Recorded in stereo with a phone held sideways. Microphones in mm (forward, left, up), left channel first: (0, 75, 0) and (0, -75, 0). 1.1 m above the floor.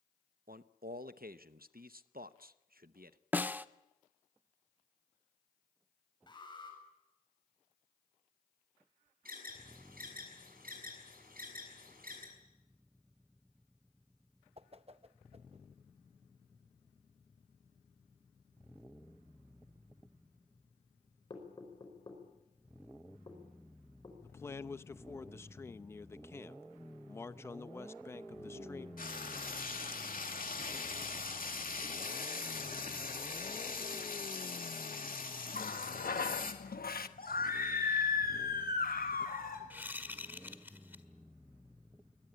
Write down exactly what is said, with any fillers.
On all occasions, these thoughts should be it. The plan was to ford the stream near the camp, march on the west bank of the stream.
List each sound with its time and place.
0.5 s a man speaking: 80° right, 0.8 m
3.3 s a snare drum: 10° right (ahead or behind), 0.6 m
6.3 s an alarm: 30° left (ahead or behind), 7.5 m
9.2 s an alarm: 80° right, 5.5 m
14.6 s a whoosh: 45° right (ahead or behind), 0.8 m
21.3 s knocking: 30° left (ahead or behind), 5 m
24.2 s a man speaking: 15° left (ahead or behind), 0.8 m
29.0 s frying: 70° left (ahead or behind), 2.5 m
35.5 s a running tap: 85° left, 1.1 m
37.2 s a scream: 85° left, 5.5 m
39.7 s a whoosh: 10° right (ahead or behind), 1.5 m